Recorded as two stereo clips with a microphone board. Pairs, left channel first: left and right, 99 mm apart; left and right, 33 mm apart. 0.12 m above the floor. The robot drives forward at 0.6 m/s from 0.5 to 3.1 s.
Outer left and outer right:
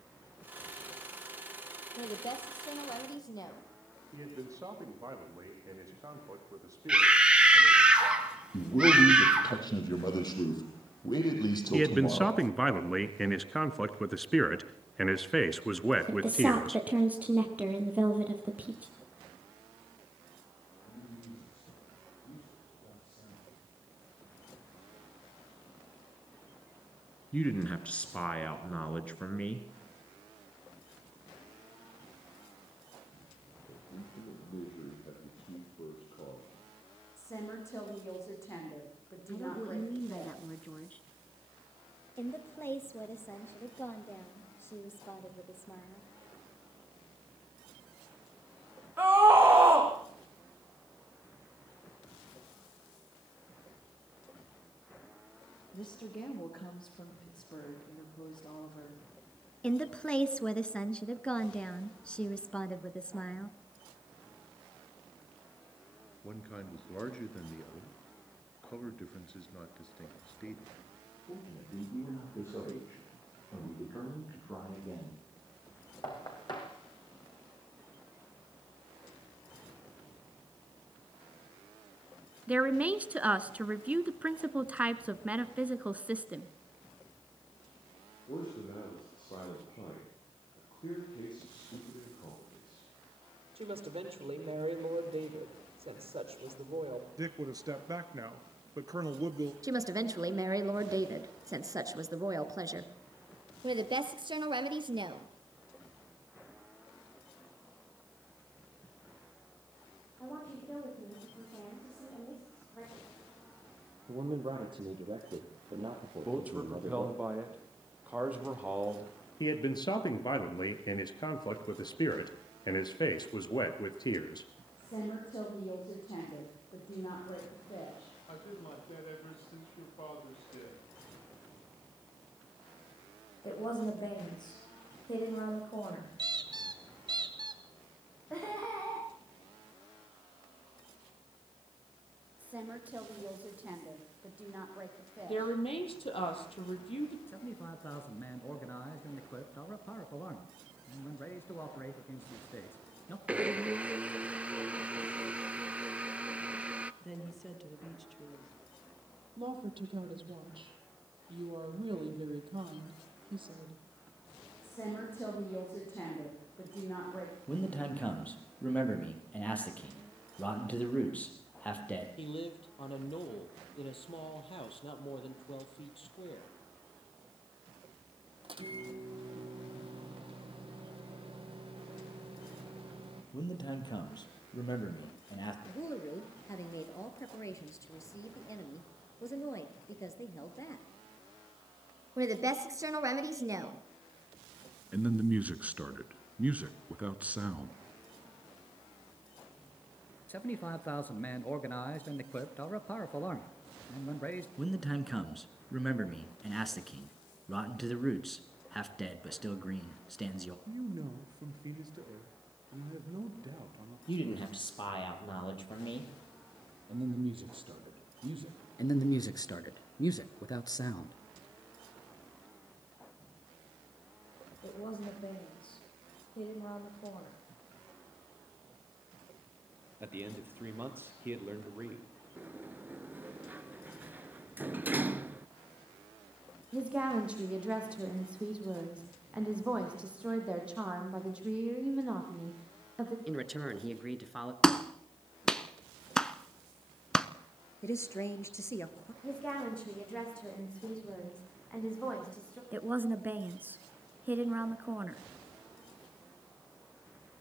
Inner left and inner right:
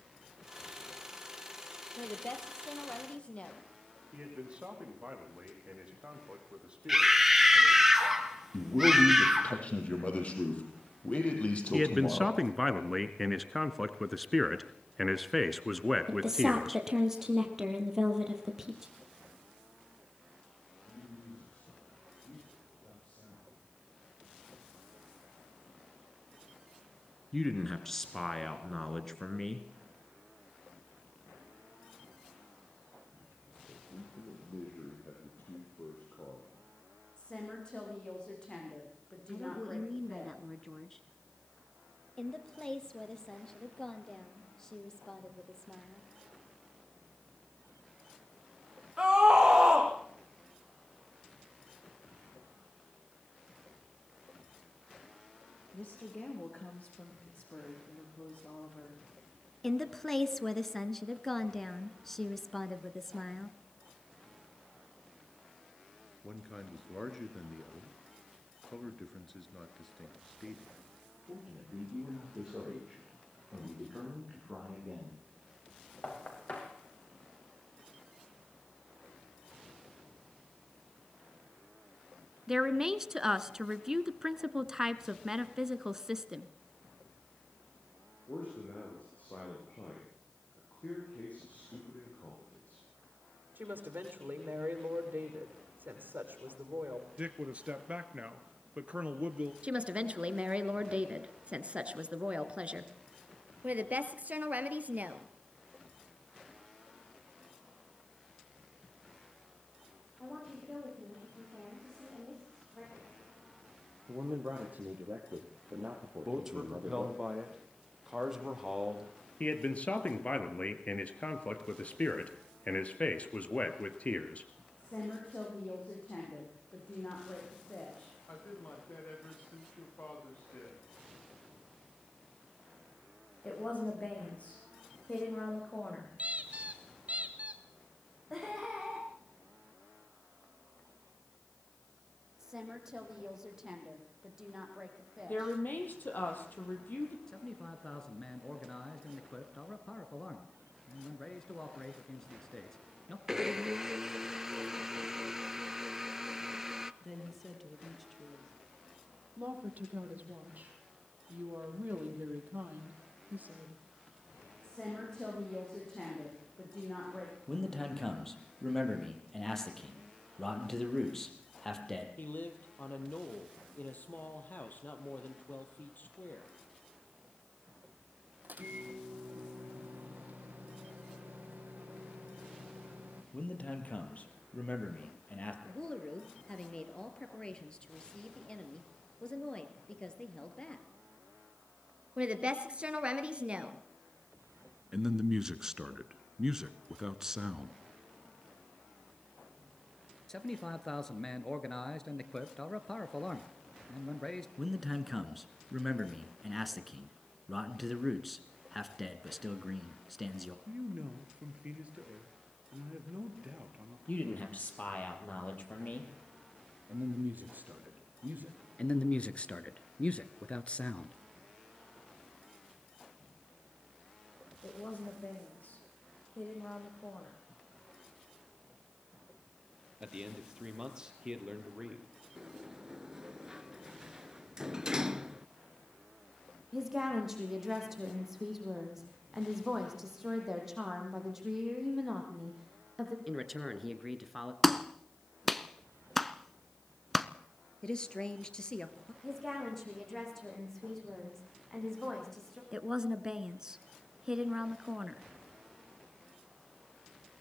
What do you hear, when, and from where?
2.0 s a woman speaking: 50° left (ahead or behind), 2.5 m; by 3.6 s 40° left (ahead or behind), 3 m
4.1 s a man speaking: 30° right (ahead or behind), 5 m
6.9 s a scream: 10° right (ahead or behind), 2.5 m
8.5 s a man speaking: 45° left (ahead or behind), 4 m
11.7 s a man speaking: centre (ahead or behind), 1.2 m
16.1 s a woman speaking: 15° right (ahead or behind), 2.5 m
20.8 s a man speaking: 75° left (ahead or behind), 9 m
27.3 s a man speaking: 15° left (ahead or behind), 1.8 m
33.7 s a man speaking: 65° left (ahead or behind), 4 m
37.2 s a woman speaking: 30° left (ahead or behind), 8.5 m
39.3 s a woman speaking: 15° left (ahead or behind), 1.3 m
42.2 s a woman speaking: 20° left (ahead or behind), 3 m
49.0 s a scream: 20° right (ahead or behind), 6 m
55.7 s a woman speaking: 50° left (ahead or behind), 4 m
59.6 s a woman speaking: 10° left (ahead or behind), 1.2 m
66.2 s a man speaking: 10° left (ahead or behind), 1.9 m
71.3 s a man speaking: 25° left (ahead or behind), 9 m
76.0 s knocking: 45° left (ahead or behind), 4.5 m
82.5 s a woman speaking: 15° right (ahead or behind), 1.1 m
88.3 s a man speaking: 50° left (ahead or behind), 7 m
93.5 s a woman speaking: 80° right, 6 m
97.2 s a man speaking: 40° right (ahead or behind), 1.5 m
99.6 s a woman speaking: 35° right (ahead or behind), 1.9 m
103.6 s a woman speaking: 55° right (ahead or behind), 1.9 m
110.2 s a woman speaking: 15° left (ahead or behind), 8 m
114.1 s a man speaking: 55° right (ahead or behind), 3 m
116.2 s a man speaking: 15° right (ahead or behind), 3.5 m
119.4 s a man speaking: 45° left (ahead or behind), 2 m
124.8 s a woman speaking: 60° left (ahead or behind), 7 m
128.3 s a man speaking: 75° left (ahead or behind), 8.5 m
133.4 s a woman speaking: 50° left (ahead or behind), 9 m
136.2 s a squeak: 45° right (ahead or behind), 1.5 m
138.3 s laughter: 10° left (ahead or behind), 6.5 m
142.4 s a woman speaking: 15° right (ahead or behind), 5 m
145.3 s a woman speaking: 70° left (ahead or behind), 4.5 m
147.3 s a man speaking: 20° left (ahead or behind), 1.9 m
153.3 s a blender: 15° right (ahead or behind), 0.8 m
157.0 s a woman speaking: centre (ahead or behind), 3 m
159.4 s a woman speaking: 60° right (ahead or behind), 4.5 m
164.6 s a woman speaking: 25° left (ahead or behind), 8 m
167.5 s a man speaking: 15° left (ahead or behind), 4 m
172.2 s a man speaking: 65° left (ahead or behind), 3 m
178.4 s a microwave: 65° right (ahead or behind), 3 m
183.3 s a man speaking: 45° left (ahead or behind), 3 m
185.7 s a woman speaking: 30° left (ahead or behind), 3 m
192.2 s a woman speaking: 35° right (ahead or behind), 2.5 m
194.9 s a man speaking: 15° right (ahead or behind), 1.2 m
200.3 s a man speaking: 15° left (ahead or behind), 1.5 m
204.6 s a man speaking: centre (ahead or behind), 1.6 m
210.7 s a man speaking: 45° right (ahead or behind), 2 m
214.1 s a man speaking: 55° left (ahead or behind), 3.5 m
216.9 s a man speaking: 70° right (ahead or behind), 3.5 m
218.8 s a man speaking: 40° left (ahead or behind), 1.3 m
224.6 s a woman speaking: 60° left (ahead or behind), 6 m
230.0 s a man speaking: 20° right (ahead or behind), 2.5 m
232.4 s a sliding door: 20° right (ahead or behind), 0.7 m
236.7 s a woman speaking: 10° right (ahead or behind), 4 m
243.3 s a man speaking: centre (ahead or behind), 1.9 m
244.6 s a clap: 5° left (ahead or behind), 0.8 m
247.8 s a woman speaking: 25° left (ahead or behind), 1.8 m
249.2 s a woman speaking: 10° left (ahead or behind), 7.5 m
252.7 s a woman speaking: 20° right (ahead or behind), 1.2 m